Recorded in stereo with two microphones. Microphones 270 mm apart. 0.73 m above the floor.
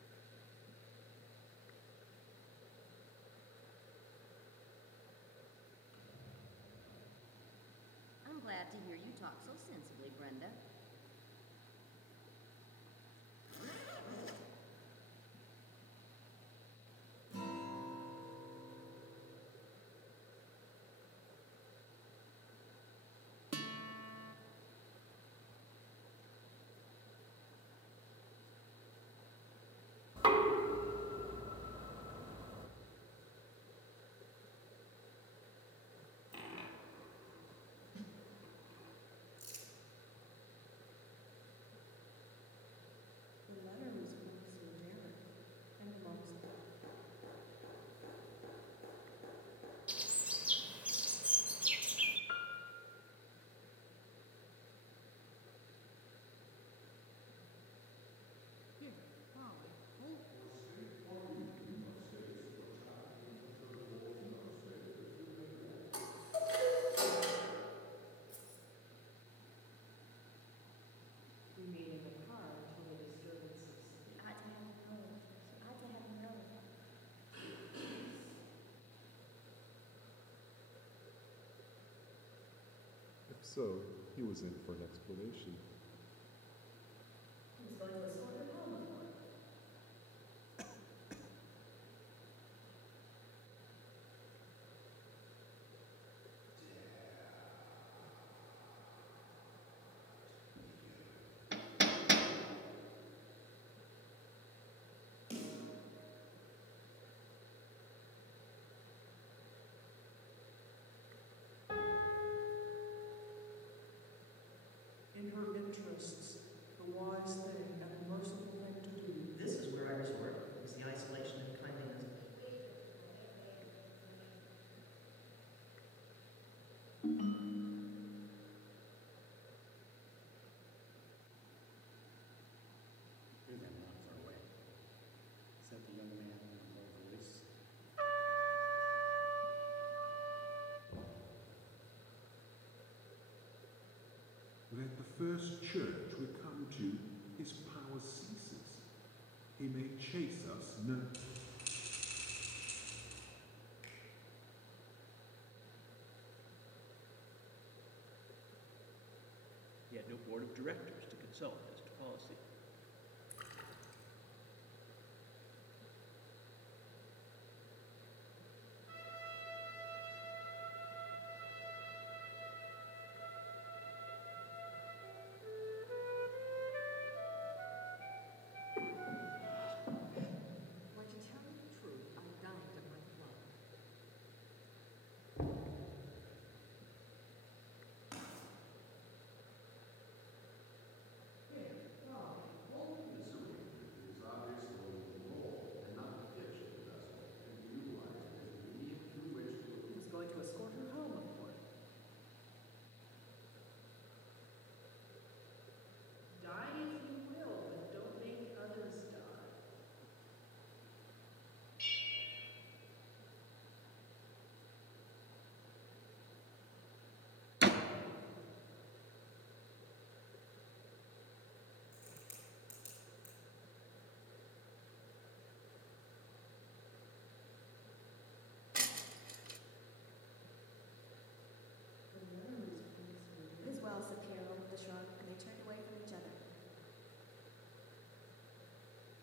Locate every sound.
5.9 s a squeak: 45° left (ahead or behind), 2.5 m
8.2 s a woman speaking: 45° right (ahead or behind), 0.7 m
13.4 s a zipper: 50° left (ahead or behind), 0.9 m
17.3 s a guitar: 65° right (ahead or behind), 4 m
23.5 s a guitar: 70° right (ahead or behind), 0.7 m
30.2 s knocking: 20° right (ahead or behind), 0.8 m
36.3 s a dropped coin: 15° right (ahead or behind), 1.0 m
38.0 s a snare drum: 55° right (ahead or behind), 1.9 m
39.4 s crumpling: 65° right (ahead or behind), 2 m
43.5 s a woman speaking: 30° right (ahead or behind), 1.9 m
46.4 s dripping: 35° right (ahead or behind), 3.5 m
49.9 s a bird: 5° right (ahead or behind), 0.5 m
52.3 s a piano: 35° left (ahead or behind), 0.8 m
58.8 s a woman speaking: 55° left (ahead or behind), 1.0 m
60.3 s a man speaking: 25° right (ahead or behind), 6 m
65.9 s a chime: 55° right (ahead or behind), 2.5 m
68.3 s keys jangling: 60° right (ahead or behind), 2.5 m
71.6 s a woman speaking: 70° right (ahead or behind), 1.5 m
74.1 s a woman speaking: 45° right (ahead or behind), 2.0 m
77.3 s throat clearing: 60° right (ahead or behind), 2.5 m
83.3 s a man speaking: 15° left (ahead or behind), 0.5 m
87.6 s a woman speaking: 5° right (ahead or behind), 3.5 m
90.6 s a cough: centre (ahead or behind), 1.0 m
96.6 s whispering: 60° right (ahead or behind), 5.5 m
101.5 s hammering: 40° right (ahead or behind), 1.0 m
105.3 s a snare drum: 20° right (ahead or behind), 4.5 m
111.7 s a piano: 15° right (ahead or behind), 2.5 m
115.1 s a woman speaking: 60° right (ahead or behind), 2.5 m
119.3 s a man speaking: 50° left (ahead or behind), 3 m
122.1 s a woman speaking: 50° left (ahead or behind), 5 m
127.0 s a ringtone: 25° left (ahead or behind), 1.1 m
133.5 s a man speaking: 60° right (ahead or behind), 1.5 m
138.0 s a trumpet: 60° right (ahead or behind), 0.6 m
140.9 s knocking: 60° left (ahead or behind), 3 m
144.7 s a man speaking: 25° right (ahead or behind), 1.1 m
151.1 s a bell: 75° right (ahead or behind), 3 m
153.8 s a finger snap: 50° left (ahead or behind), 4.5 m
159.9 s a man speaking: 40° right (ahead or behind), 0.9 m
163.3 s a splash: 35° left (ahead or behind), 1.3 m
168.9 s a trumpet: 55° right (ahead or behind), 5.5 m
175.0 s a flute: 60° right (ahead or behind), 0.9 m
178.8 s breathing: 30° left (ahead or behind), 1.6 m
180.9 s a woman speaking: 55° right (ahead or behind), 1.7 m
185.4 s knocking: 45° left (ahead or behind), 1.7 m
188.1 s writing: centre (ahead or behind), 5 m
191.5 s a woman speaking: 60° left (ahead or behind), 3 m
193.0 s a man speaking: 10° left (ahead or behind), 6.5 m
199.9 s a woman speaking: 5° left (ahead or behind), 2 m
206.3 s a woman speaking: 75° right (ahead or behind), 3 m
211.8 s a bell: 35° left (ahead or behind), 4 m
217.6 s a door slam: 40° right (ahead or behind), 0.7 m
221.9 s a crack: 40° left (ahead or behind), 6 m
228.7 s breaking glass: 35° right (ahead or behind), 0.7 m
232.1 s a woman speaking: 35° left (ahead or behind), 3 m
233.6 s a woman speaking: 15° right (ahead or behind), 1.9 m